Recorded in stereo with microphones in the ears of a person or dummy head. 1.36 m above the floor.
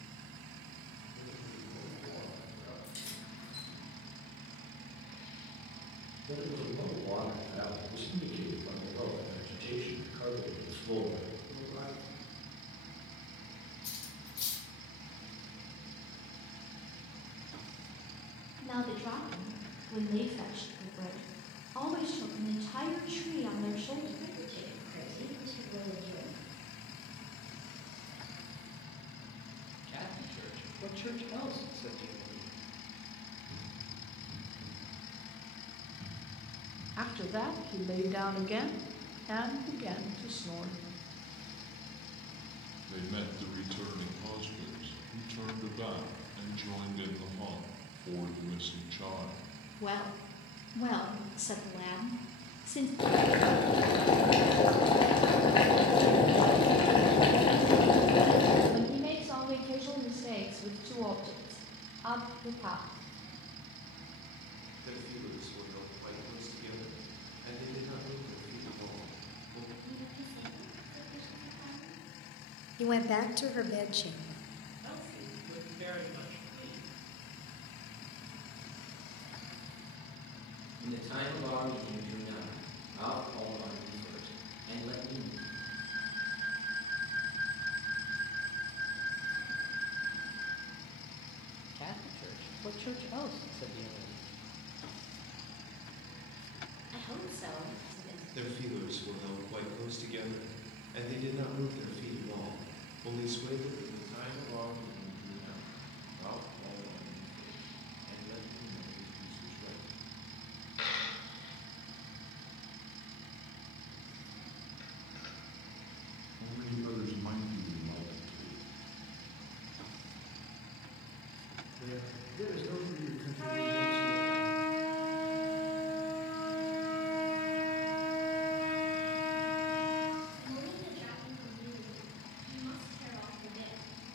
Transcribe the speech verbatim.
Then it was a low water travel was indicated from below, and vegetation covered its floor. Right. Now the dragon, when they fetched the wood, always took an entire tree on their shoulders. Crazy, this is really true. Catholic Church? What church else? Said Jamie. After that, he lay down again and began to snore. They met the returning husbands, who turned about and joined in the hunt for the missing child. Well, well, said the lamb, since... When he makes only occasional mistakes with two objects, up the top. Their feelers were held quite close together, and they did not move their feet at all. He went back to her bedchamber. Elsie looked very much pleased. When the time of our meeting drew nigh, I'll call on you first, and let me meet. Catholic Church? What church else? Said the other. I hope so. Their feelers were held quite close together, and they did not move their feet at all, only swayed with the time of our meeting drew nigh. I'll call on you first, and let me know if this was right. How many others might you be likely to be? There, there is no real country.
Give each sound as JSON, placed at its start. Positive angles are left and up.
{"t": 1.1, "sound": "a man speaking", "side_deg": 85, "distance_m": 2.0}
{"t": 2.8, "sound": "keys jangling", "side_deg": 45, "distance_m": 3.0}
{"t": 6.3, "sound": "a man speaking", "side_deg": -55, "distance_m": 2.0}
{"t": 13.8, "sound": "cutlery clinking", "side_deg": 50, "distance_m": 2.5}
{"t": 18.6, "sound": "a woman speaking", "side_deg": 5, "distance_m": 0.9}
{"t": 24.2, "sound": "a woman speaking", "side_deg": -50, "distance_m": 1.0}
{"t": 29.9, "sound": "a man speaking", "side_deg": 25, "distance_m": 1.5}
{"t": 33.5, "sound": "footsteps", "side_deg": -50, "distance_m": 2.0}
{"t": 37.0, "sound": "a woman speaking", "side_deg": -5, "distance_m": 0.7}
{"t": 42.9, "sound": "a man speaking", "side_deg": -30, "distance_m": 1.0}
{"t": 49.8, "sound": "a woman speaking", "side_deg": 30, "distance_m": 0.5}
{"t": 53.0, "sound": "boiling", "side_deg": 25, "distance_m": 0.6}
{"t": 58.7, "sound": "a woman speaking", "side_deg": -15, "distance_m": 0.7}
{"t": 64.8, "sound": "a man speaking", "side_deg": -65, "distance_m": 1.3}
{"t": 69.8, "sound": "a woman speaking", "side_deg": -75, "distance_m": 1.6}
{"t": 72.8, "sound": "a woman speaking", "side_deg": 60, "distance_m": 0.6}
{"t": 74.8, "sound": "a woman speaking", "side_deg": -60, "distance_m": 2.5}
{"t": 80.8, "sound": "a man speaking", "side_deg": -30, "distance_m": 3.0}
{"t": 85.4, "sound": "a flute", "side_deg": -50, "distance_m": 0.7}
{"t": 91.8, "sound": "a man speaking", "side_deg": 20, "distance_m": 0.6}
{"t": 96.9, "sound": "a woman speaking", "side_deg": -10, "distance_m": 1.6}
{"t": 98.3, "sound": "a man speaking", "side_deg": -40, "distance_m": 1.4}
{"t": 103.8, "sound": "a man speaking", "side_deg": -40, "distance_m": 1.2}
{"t": 110.8, "sound": "a dropped coin", "side_deg": 20, "distance_m": 1.1}
{"t": 116.4, "sound": "a man speaking", "side_deg": -80, "distance_m": 1.1}
{"t": 121.8, "sound": "a man speaking", "side_deg": 5, "distance_m": 1.4}
{"t": 123.4, "sound": "a trumpet", "side_deg": 10, "distance_m": 1.2}
{"t": 130.4, "sound": "a woman speaking", "side_deg": -70, "distance_m": 2.5}